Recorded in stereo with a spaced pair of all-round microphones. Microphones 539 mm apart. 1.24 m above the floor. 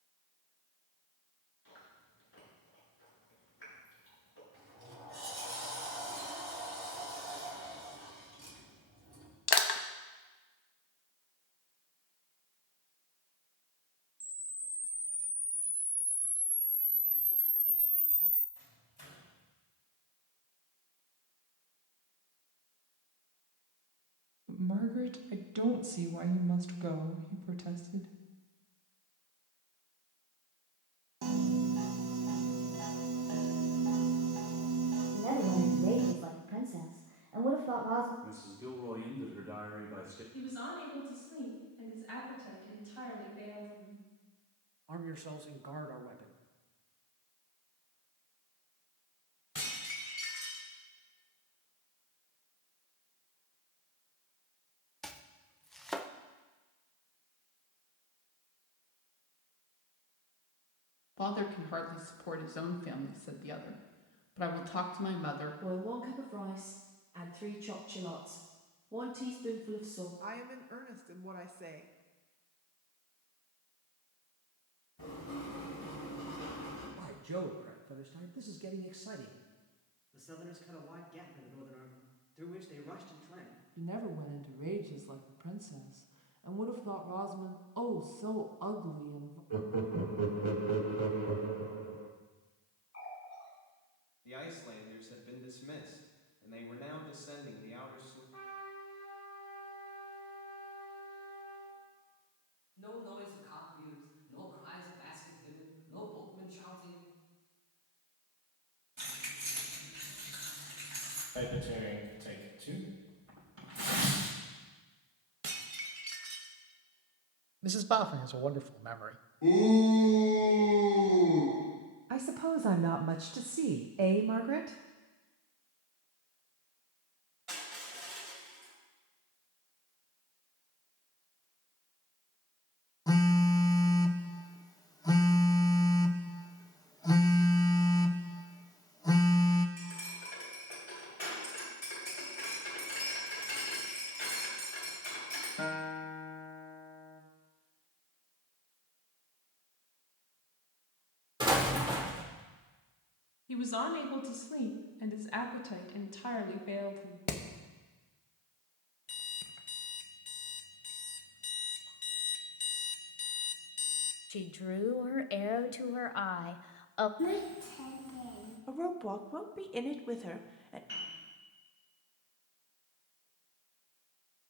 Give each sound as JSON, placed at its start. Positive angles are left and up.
{"t": 1.6, "sound": "chewing", "side_deg": 50, "distance_m": 4.5}
{"t": 4.5, "sound": "a sliding door", "side_deg": -45, "distance_m": 1.9}
{"t": 9.5, "sound": "crushing", "side_deg": 45, "distance_m": 0.7}
{"t": 14.2, "sound": "a camera shutter", "side_deg": 5, "distance_m": 0.8}
{"t": 18.6, "sound": "a microwave", "side_deg": 60, "distance_m": 4.0}
{"t": 24.5, "sound": "a woman speaking", "side_deg": -65, "distance_m": 1.2}
{"t": 31.2, "sound": "a piano", "side_deg": -45, "distance_m": 0.6}
{"t": 35.1, "sound": "a woman speaking", "side_deg": -80, "distance_m": 0.9}
{"t": 38.2, "sound": "a man speaking", "side_deg": -5, "distance_m": 4.0}
{"t": 40.3, "sound": "a woman speaking", "side_deg": 60, "distance_m": 5.5}
{"t": 44.9, "sound": "a man speaking", "side_deg": -50, "distance_m": 0.9}
{"t": 49.5, "sound": "dishes clattering", "side_deg": 40, "distance_m": 3.5}
{"t": 55.0, "sound": "chopping", "side_deg": 0, "distance_m": 0.6}
{"t": 61.2, "sound": "a woman speaking", "side_deg": 85, "distance_m": 1.1}
{"t": 65.6, "sound": "a woman speaking", "side_deg": -10, "distance_m": 1.4}
{"t": 70.2, "sound": "a woman speaking", "side_deg": -20, "distance_m": 0.8}
{"t": 75.0, "sound": "writing", "side_deg": 55, "distance_m": 5.0}
{"t": 77.0, "sound": "a man speaking", "side_deg": -45, "distance_m": 0.7}
{"t": 80.1, "sound": "a man speaking", "side_deg": 0, "distance_m": 3.0}
{"t": 83.8, "sound": "a woman speaking", "side_deg": -35, "distance_m": 1.0}
{"t": 89.5, "sound": "laughter", "side_deg": -60, "distance_m": 1.6}
{"t": 92.9, "sound": "a running tap", "side_deg": 30, "distance_m": 2.5}
{"t": 94.2, "sound": "a man speaking", "side_deg": 75, "distance_m": 2.0}
{"t": 98.3, "sound": "a trumpet", "side_deg": 80, "distance_m": 5.0}
{"t": 102.8, "sound": "a man speaking", "side_deg": 85, "distance_m": 5.5}
{"t": 109.0, "sound": "keys jangling", "side_deg": -60, "distance_m": 1.9}
{"t": 111.3, "sound": "tearing paper", "side_deg": -75, "distance_m": 4.0}
{"t": 115.4, "sound": "dishes clattering", "side_deg": -70, "distance_m": 1.1}
{"t": 117.6, "sound": "a man speaking", "side_deg": -75, "distance_m": 0.5}
{"t": 119.4, "sound": "a shout", "side_deg": 60, "distance_m": 3.5}
{"t": 122.1, "sound": "a woman speaking", "side_deg": -60, "distance_m": 0.5}
{"t": 127.5, "sound": "crushing", "side_deg": -80, "distance_m": 4.5}
{"t": 133.1, "sound": "a phone buzzing", "side_deg": 5, "distance_m": 0.5}
{"t": 139.8, "sound": "cutlery clinking", "side_deg": 55, "distance_m": 4.0}
{"t": 145.6, "sound": "a guitar", "side_deg": 70, "distance_m": 1.1}
{"t": 151.4, "sound": "an explosion", "side_deg": -10, "distance_m": 1.5}
{"t": 153.5, "sound": "a woman speaking", "side_deg": 45, "distance_m": 1.0}
{"t": 157.3, "sound": "hammering", "side_deg": 60, "distance_m": 0.8}
{"t": 159.1, "sound": "an alarm clock", "side_deg": 65, "distance_m": 0.7}
{"t": 164.3, "sound": "a woman speaking", "side_deg": 70, "distance_m": 0.6}
{"t": 167.2, "sound": "a child speaking", "side_deg": 35, "distance_m": 1.4}
{"t": 168.7, "sound": "a woman speaking", "side_deg": 0, "distance_m": 0.8}
{"t": 170.9, "sound": "a piano", "side_deg": -25, "distance_m": 4.5}